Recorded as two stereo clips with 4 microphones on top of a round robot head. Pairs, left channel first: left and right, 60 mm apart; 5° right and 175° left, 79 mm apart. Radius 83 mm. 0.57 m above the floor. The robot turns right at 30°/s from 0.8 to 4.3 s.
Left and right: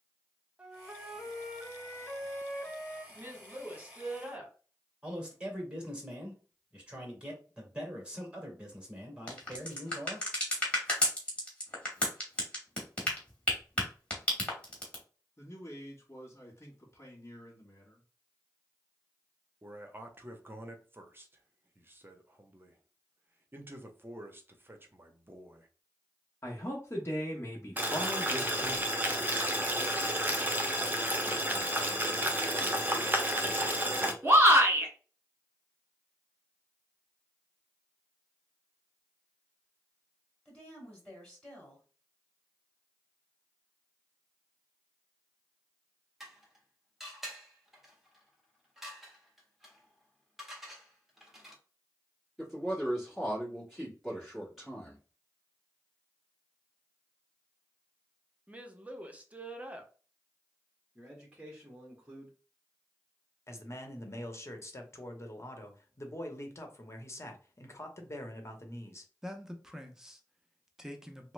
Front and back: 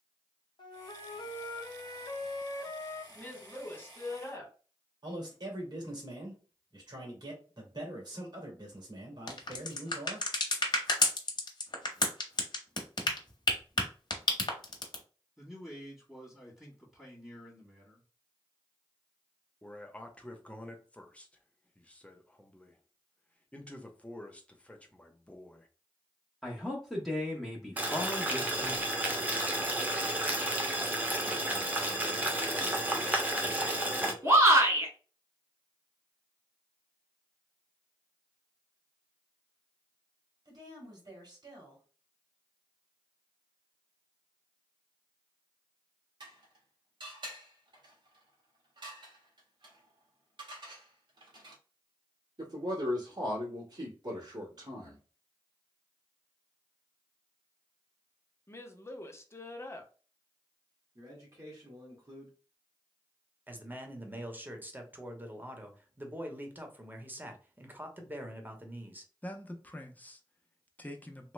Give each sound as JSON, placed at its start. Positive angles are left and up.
{"t": 0.6, "sound": "a flute", "azimuth_deg": -20, "distance_m": 0.7}
{"t": 3.1, "sound": "a woman speaking", "azimuth_deg": -60, "distance_m": 1.4}
{"t": 5.0, "sound": "a man speaking", "azimuth_deg": -160, "distance_m": 1.8}
{"t": 9.3, "sound": "a crack", "azimuth_deg": 20, "distance_m": 1.0}
{"t": 15.4, "sound": "a man speaking", "azimuth_deg": 90, "distance_m": 1.5}
{"t": 19.6, "sound": "a man speaking", "azimuth_deg": -70, "distance_m": 0.7}
{"t": 26.4, "sound": "a man speaking", "azimuth_deg": 80, "distance_m": 0.9}
{"t": 27.8, "sound": "boiling", "azimuth_deg": -130, "distance_m": 0.9}
{"t": 34.2, "sound": "a shout", "azimuth_deg": -140, "distance_m": 1.7}
{"t": 40.5, "sound": "a woman speaking", "azimuth_deg": 170, "distance_m": 2.0}
{"t": 46.2, "sound": "dishes clattering", "azimuth_deg": -175, "distance_m": 1.2}
{"t": 52.4, "sound": "a man speaking", "azimuth_deg": 180, "distance_m": 1.5}
{"t": 58.5, "sound": "a woman speaking", "azimuth_deg": -35, "distance_m": 0.7}
{"t": 61.0, "sound": "a man speaking", "azimuth_deg": -160, "distance_m": 1.2}
{"t": 63.5, "sound": "a man speaking", "azimuth_deg": 115, "distance_m": 1.0}
{"t": 69.2, "sound": "a man speaking", "azimuth_deg": -25, "distance_m": 0.6}